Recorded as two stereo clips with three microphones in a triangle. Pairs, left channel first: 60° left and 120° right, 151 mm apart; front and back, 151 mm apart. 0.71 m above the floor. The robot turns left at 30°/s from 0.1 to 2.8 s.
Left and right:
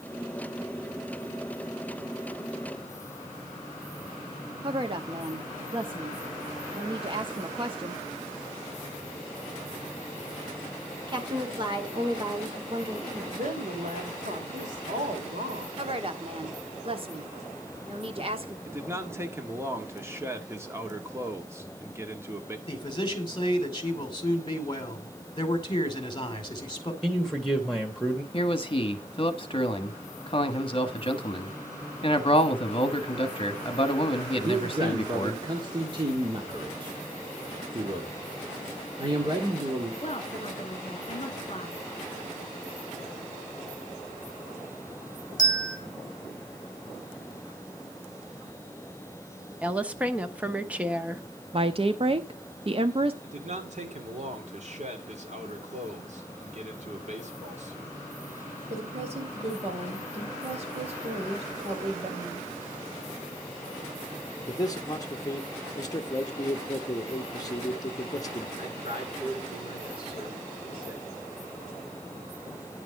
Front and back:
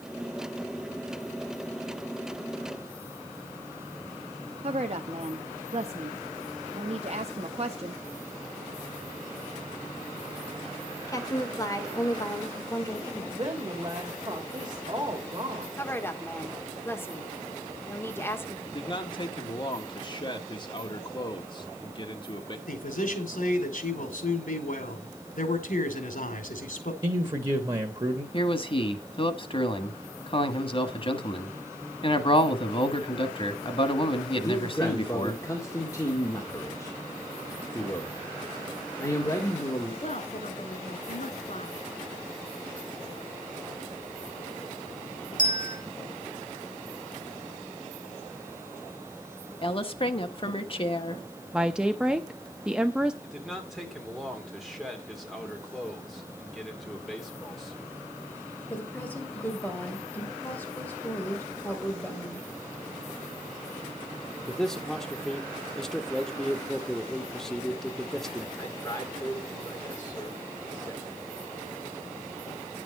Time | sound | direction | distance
4.6 | a woman speaking | 160° right | 0.8 m
11.1 | a woman speaking | 65° right | 2.5 m
13.3 | a woman speaking | 125° right | 2.5 m
15.8 | a woman speaking | 75° right | 1.4 m
18.6 | a man speaking | 50° right | 1.7 m
22.7 | a man speaking | 5° left | 2.5 m
27.0 | a man speaking | 150° left | 1.2 m
28.3 | a man speaking | 30° left | 1.4 m
34.4 | a man speaking | 65° right | 1.8 m
40.0 | a woman speaking | 20° left | 1.7 m
45.4 | a bell | 5° right | 2.5 m
49.6 | a woman speaking | 40° right | 0.9 m
51.5 | a woman speaking | 100° right | 0.7 m
53.2 | a man speaking | 90° right | 2.5 m
58.7 | a woman speaking | 80° right | 3 m
64.5 | a man speaking | 85° left | 0.7 m
68.6 | a man speaking | 75° right | 9.5 m